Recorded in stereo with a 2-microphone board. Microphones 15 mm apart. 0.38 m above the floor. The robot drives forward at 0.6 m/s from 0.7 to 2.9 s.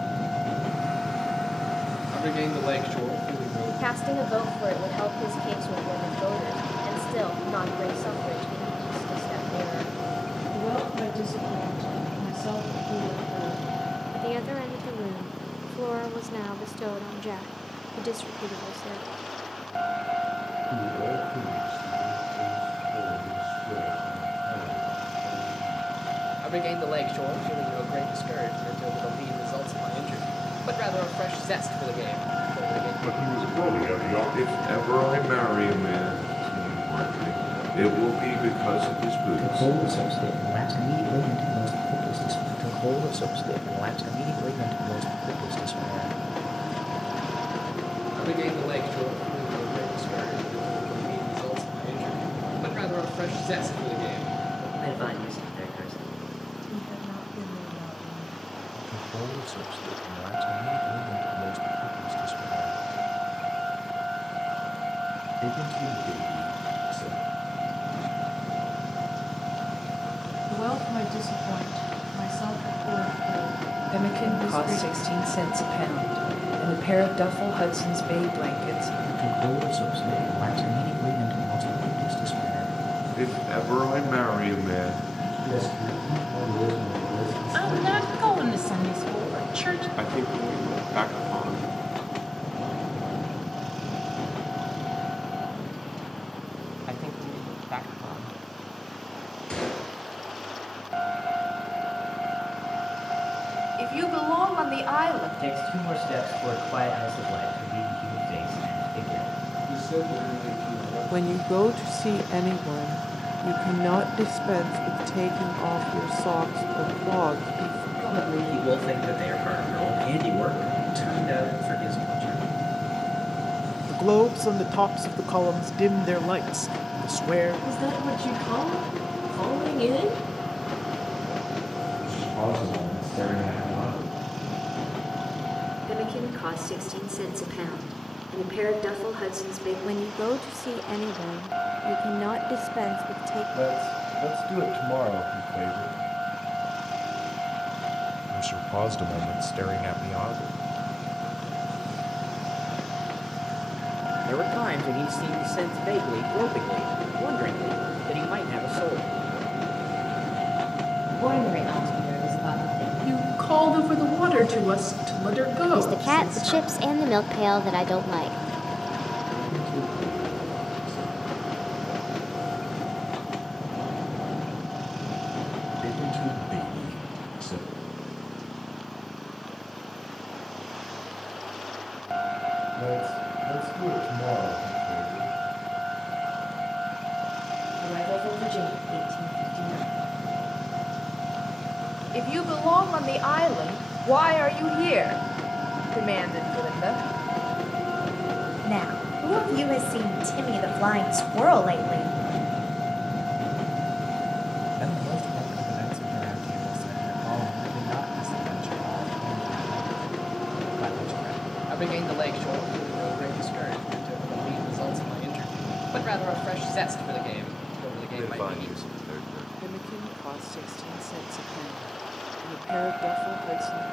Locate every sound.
2.1 s a man speaking: 35° left (ahead or behind), 3 m; by 3.7 s 40° left (ahead or behind), 2.5 m
3.8 s a woman speaking: 45° left (ahead or behind), 1.5 m
10.5 s a woman speaking: 50° left (ahead or behind), 8.5 m
14.1 s a woman speaking: 5° right (ahead or behind), 0.9 m
20.7 s a man speaking: 40° left (ahead or behind), 9.5 m
26.4 s a man speaking: 35° left (ahead or behind), 1.9 m
33.0 s a man speaking: 80° left, 9.5 m
34.3 s a man speaking: 20° left (ahead or behind), 5 m
39.3 s a man speaking: 35° left (ahead or behind), 6 m
42.5 s a man speaking: 40° left (ahead or behind), 1.3 m
48.2 s a man speaking: 20° left (ahead or behind), 5.5 m
54.8 s a man speaking: 70° left (ahead or behind), 5.5 m
56.7 s a woman speaking: 45° left (ahead or behind), 2 m
58.8 s a man speaking: 5° left (ahead or behind), 2.0 m
65.4 s a man speaking: 40° left (ahead or behind), 5 m
70.5 s a woman speaking: 40° left (ahead or behind), 3 m
73.9 s a woman speaking: 40° left (ahead or behind), 2.5 m
79.1 s a man speaking: 30° left (ahead or behind), 3 m
83.2 s a man speaking: 60° left (ahead or behind), 3.5 m
85.2 s a man speaking: 5° left (ahead or behind), 10 m
87.5 s a woman speaking: 55° right (ahead or behind), 2.5 m
90.0 s a man speaking: 30° right (ahead or behind), 3 m
96.9 s a man speaking: 65° right (ahead or behind), 2.5 m
99.5 s a gunshot: 75° left (ahead or behind), 4.5 m
103.8 s a woman speaking: 25° right (ahead or behind), 2.5 m
105.4 s a man speaking: 45° left (ahead or behind), 4.5 m
109.6 s a man speaking: 20° left (ahead or behind), 10 m
111.1 s a woman speaking: 15° right (ahead or behind), 0.8 m
118.0 s a man speaking: 40° left (ahead or behind), 5.5 m
123.9 s a man speaking: 20° right (ahead or behind), 0.8 m
127.7 s a woman speaking: 60° left (ahead or behind), 4 m
132.0 s a man speaking: 35° left (ahead or behind), 9.5 m
135.9 s a woman speaking: 30° right (ahead or behind), 4.5 m
139.8 s a woman speaking: 10° right (ahead or behind), 0.9 m
143.5 s a man speaking: 50° left (ahead or behind), 2.5 m
148.3 s a man speaking: 15° left (ahead or behind), 1.8 m
154.3 s a man speaking: 25° right (ahead or behind), 1.6 m
161.1 s a woman speaking: 80° left, 7.5 m
163.1 s a woman speaking: 5° right (ahead or behind), 4.5 m
165.7 s a woman speaking: 25° right (ahead or behind), 0.9 m
169.3 s a man speaking: 75° left (ahead or behind), 9 m
175.8 s a man speaking: 65° left (ahead or behind), 6.5 m
182.8 s a man speaking: 5° left (ahead or behind), 7.5 m
187.8 s a woman speaking: 80° left, 7 m
192.1 s a woman speaking: 50° left (ahead or behind), 1.5 m
198.7 s a woman speaking: 35° left (ahead or behind), 2.5 m
204.8 s a man speaking: 60° right (ahead or behind), 2.5 m
211.7 s a man speaking: 50° left (ahead or behind), 2 m
218.1 s a man speaking: 35° right (ahead or behind), 1.4 m
219.6 s a woman speaking: 25° right (ahead or behind), 0.8 m